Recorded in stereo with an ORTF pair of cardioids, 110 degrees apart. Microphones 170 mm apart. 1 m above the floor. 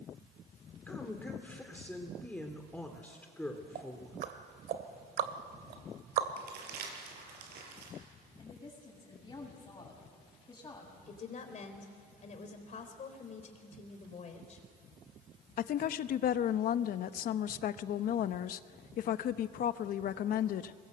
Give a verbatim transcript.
Come, confess and be an honest girl for once. The distance is beyond us all. The shot. It did not mend, and it was impossible for me to continue the voyage. I think I should do better in London at some respectable milliner's, if I could be properly recommended.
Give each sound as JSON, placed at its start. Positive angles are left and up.
{"t": 0.9, "sound": "a woman speaking", "azimuth_deg": 10, "distance_m": 2.5}
{"t": 3.8, "sound": "ticking", "azimuth_deg": -60, "distance_m": 2.0}
{"t": 6.4, "sound": "crumpling", "azimuth_deg": -70, "distance_m": 6.5}
{"t": 8.4, "sound": "a woman speaking", "azimuth_deg": 25, "distance_m": 8.0}
{"t": 11.1, "sound": "a woman speaking", "azimuth_deg": 45, "distance_m": 3.5}
{"t": 15.6, "sound": "a woman speaking", "azimuth_deg": 60, "distance_m": 0.9}